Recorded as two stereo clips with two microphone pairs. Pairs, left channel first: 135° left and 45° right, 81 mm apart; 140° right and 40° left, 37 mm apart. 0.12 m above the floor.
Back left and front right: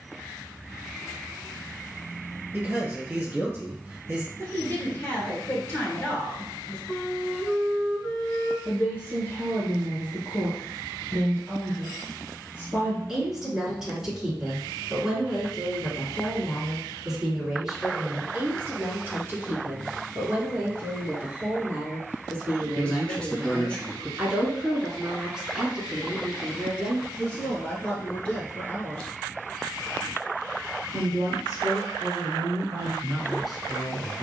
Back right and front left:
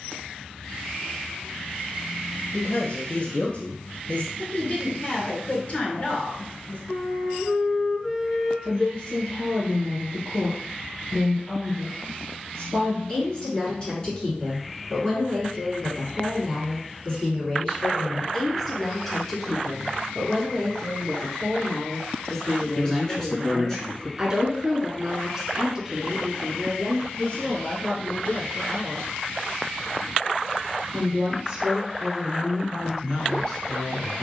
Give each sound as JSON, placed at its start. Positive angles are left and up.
{"t": 2.5, "sound": "a man speaking", "azimuth_deg": -105, "distance_m": 1.9}
{"t": 4.4, "sound": "a woman speaking", "azimuth_deg": -170, "distance_m": 1.9}
{"t": 6.9, "sound": "a flute", "azimuth_deg": 120, "distance_m": 0.9}
{"t": 8.7, "sound": "a woman speaking", "azimuth_deg": 180, "distance_m": 1.8}
{"t": 13.1, "sound": "a woman speaking", "azimuth_deg": -115, "distance_m": 1.8}
{"t": 18.3, "sound": "a woman speaking", "azimuth_deg": -65, "distance_m": 1.2}
{"t": 22.8, "sound": "a man speaking", "azimuth_deg": 175, "distance_m": 1.3}
{"t": 24.2, "sound": "a woman speaking", "azimuth_deg": 20, "distance_m": 1.1}
{"t": 27.2, "sound": "a woman speaking", "azimuth_deg": -160, "distance_m": 1.6}
{"t": 30.9, "sound": "a woman speaking", "azimuth_deg": 10, "distance_m": 1.4}
{"t": 33.0, "sound": "a man speaking", "azimuth_deg": -130, "distance_m": 1.2}